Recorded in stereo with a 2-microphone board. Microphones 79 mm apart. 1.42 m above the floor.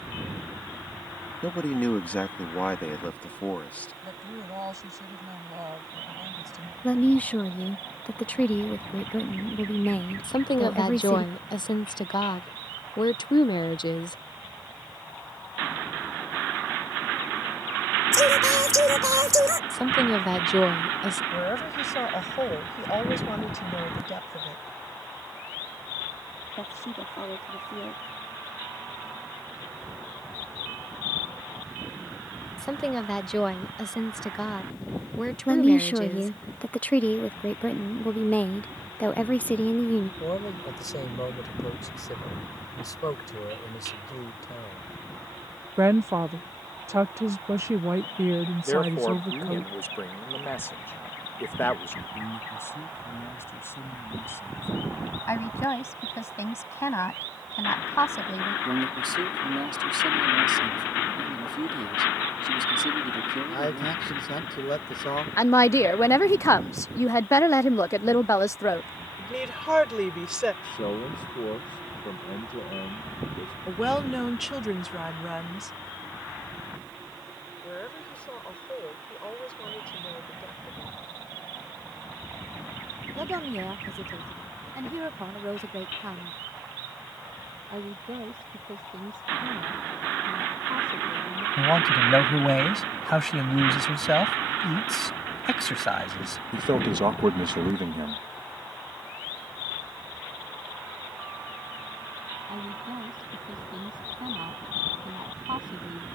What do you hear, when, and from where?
1.4 s a man speaking: 20° left (ahead or behind)
4.0 s a woman speaking: 50° right (ahead or behind)
6.8 s a woman speaking: 20° left (ahead or behind)
10.2 s a woman speaking: 75° left (ahead or behind)
18.1 s singing: 50° right (ahead or behind)
19.7 s a woman speaking: centre (ahead or behind)
21.3 s a woman speaking: 45° left (ahead or behind)
26.6 s a woman speaking: 40° left (ahead or behind)
32.6 s a woman speaking: 5° left (ahead or behind)
35.5 s a woman speaking: 20° left (ahead or behind)
40.2 s a man speaking: 50° left (ahead or behind)
45.8 s a woman speaking: 40° right (ahead or behind)
48.7 s a man speaking: 30° left (ahead or behind)
52.1 s a man speaking: 35° left (ahead or behind)
55.3 s a woman speaking: 35° left (ahead or behind)
58.6 s a man speaking: 85° right
63.5 s a man speaking: 65° left (ahead or behind)
65.4 s a woman speaking: 40° left (ahead or behind)
69.2 s a woman speaking: 10° right (ahead or behind)
70.6 s a man speaking: 75° left (ahead or behind)
73.7 s a woman speaking: 5° right (ahead or behind)
77.6 s a woman speaking: 15° left (ahead or behind)
83.2 s a woman speaking: 35° right (ahead or behind)
87.7 s a woman speaking: 85° right
91.6 s a man speaking: 5° left (ahead or behind)
96.5 s a man speaking: 75° right (ahead or behind)
102.5 s a woman speaking: 80° right